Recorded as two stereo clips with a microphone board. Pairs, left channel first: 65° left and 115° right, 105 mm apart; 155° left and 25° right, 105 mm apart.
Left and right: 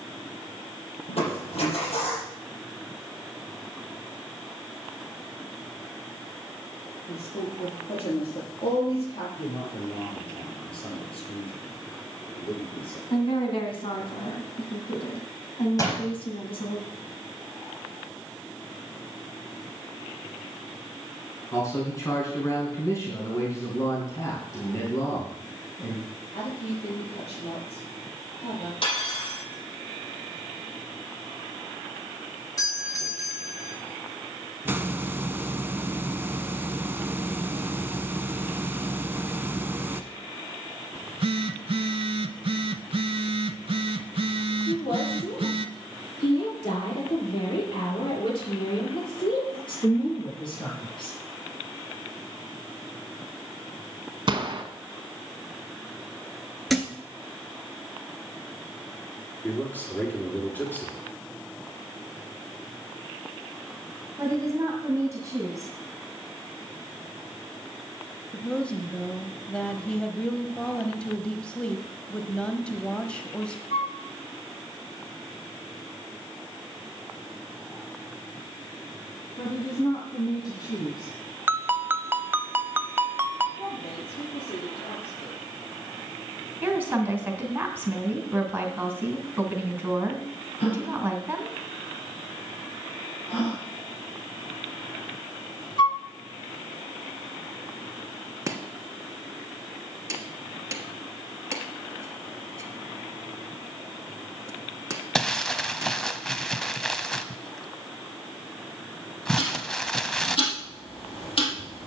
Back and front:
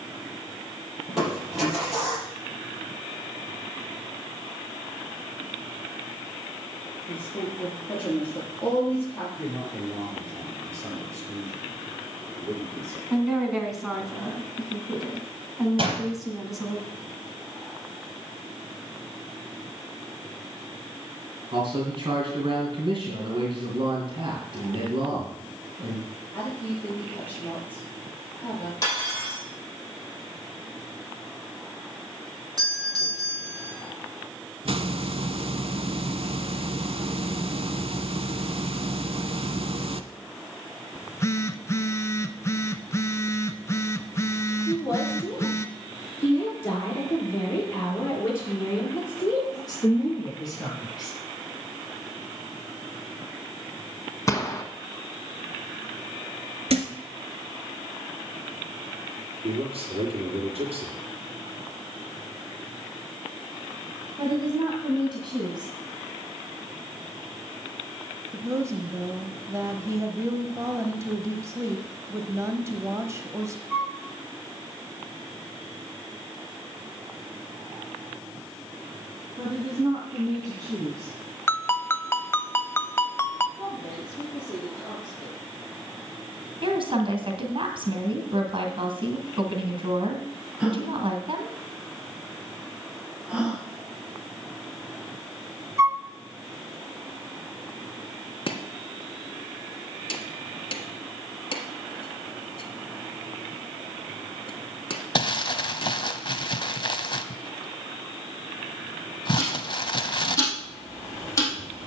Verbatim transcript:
Always happy not a long time on some excursion. It wouldn't be so. I'm very, very sorry for her, if you figured. I'm not pleased to know this whole. Also, he charged around commission on the wages of Lon Taft and Ned Long. And how did you think you catch lots? I don't know. The meaning of his comments. He looks like a little gypsy. But it is not for me to choose. Supposing, though, that he had really fallen into a deep sleep with none to watch or speak. But it is not for me to choose. One day, we proceeded to Oxford. Here are some dissected maps, Mary, replied Elsie, opening a drawer. Would you not like them?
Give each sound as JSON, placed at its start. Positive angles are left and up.
{"t": 1.1, "sound": "crushing", "azimuth_deg": 65, "distance_m": 6.5}
{"t": 7.1, "sound": "a woman speaking", "azimuth_deg": 85, "distance_m": 6.0}
{"t": 9.4, "sound": "a man speaking", "azimuth_deg": 40, "distance_m": 5.5}
{"t": 13.1, "sound": "a woman speaking", "azimuth_deg": 65, "distance_m": 2.5}
{"t": 15.8, "sound": "a door slam", "azimuth_deg": 10, "distance_m": 4.5}
{"t": 21.5, "sound": "a man speaking", "azimuth_deg": 10, "distance_m": 3.5}
{"t": 26.3, "sound": "a woman speaking", "azimuth_deg": 85, "distance_m": 6.5}
{"t": 28.8, "sound": "cutlery clinking", "azimuth_deg": 95, "distance_m": 6.0}
{"t": 32.6, "sound": "a doorbell", "azimuth_deg": 20, "distance_m": 3.5}
{"t": 34.6, "sound": "a hiss", "azimuth_deg": -45, "distance_m": 0.7}
{"t": 41.0, "sound": "a phone buzzing", "azimuth_deg": -140, "distance_m": 0.6}
{"t": 44.7, "sound": "a woman speaking", "azimuth_deg": 95, "distance_m": 5.5}
{"t": 49.5, "sound": "a woman speaking", "azimuth_deg": 105, "distance_m": 5.5}
{"t": 54.3, "sound": "a gunshot", "azimuth_deg": -145, "distance_m": 1.3}
{"t": 56.7, "sound": "a thud", "azimuth_deg": -20, "distance_m": 1.9}
{"t": 59.4, "sound": "a man speaking", "azimuth_deg": -5, "distance_m": 4.0}
{"t": 64.2, "sound": "a woman speaking", "azimuth_deg": -55, "distance_m": 2.0}
{"t": 68.3, "sound": "a woman speaking", "azimuth_deg": 0, "distance_m": 1.0}
{"t": 73.7, "sound": "a flute", "azimuth_deg": 55, "distance_m": 6.5}
{"t": 79.4, "sound": "a woman speaking", "azimuth_deg": 30, "distance_m": 2.5}
{"t": 81.5, "sound": "a ringtone", "azimuth_deg": -160, "distance_m": 0.5}
{"t": 83.6, "sound": "a woman speaking", "azimuth_deg": 60, "distance_m": 4.0}
{"t": 86.6, "sound": "a woman speaking", "azimuth_deg": -45, "distance_m": 2.5}
{"t": 90.6, "sound": "a gasp", "azimuth_deg": 60, "distance_m": 2.5}
{"t": 95.8, "sound": "a flute", "azimuth_deg": 35, "distance_m": 0.7}
{"t": 98.5, "sound": "chopping", "azimuth_deg": -170, "distance_m": 1.5}
{"t": 105.2, "sound": "crumpling", "azimuth_deg": 150, "distance_m": 0.8}
{"t": 109.4, "sound": "ticking", "azimuth_deg": 100, "distance_m": 3.5}